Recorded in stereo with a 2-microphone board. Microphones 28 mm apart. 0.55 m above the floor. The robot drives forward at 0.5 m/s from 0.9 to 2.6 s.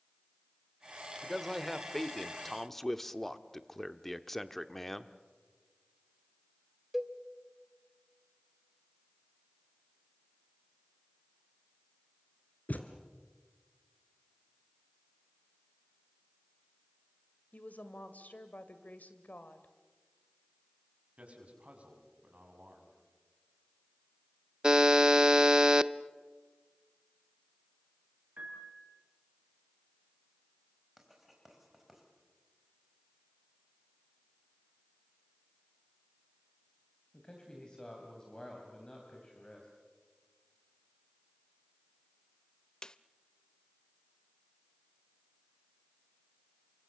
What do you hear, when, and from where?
1.2 s a man speaking: 5° left (ahead or behind), 1.6 m
6.9 s a cowbell: 10° right (ahead or behind), 1.3 m
12.7 s a thud: 75° left (ahead or behind), 2.0 m
17.5 s a woman speaking: 70° left (ahead or behind), 2.0 m
21.2 s a man speaking: 50° right (ahead or behind), 5.5 m
24.6 s a buzzer: 30° right (ahead or behind), 0.5 m
28.4 s a piano: 80° right, 5.5 m
31.0 s writing: 5° right (ahead or behind), 4 m
37.1 s a man speaking: 30° left (ahead or behind), 3.5 m
42.8 s a snare drum: 30° left (ahead or behind), 0.5 m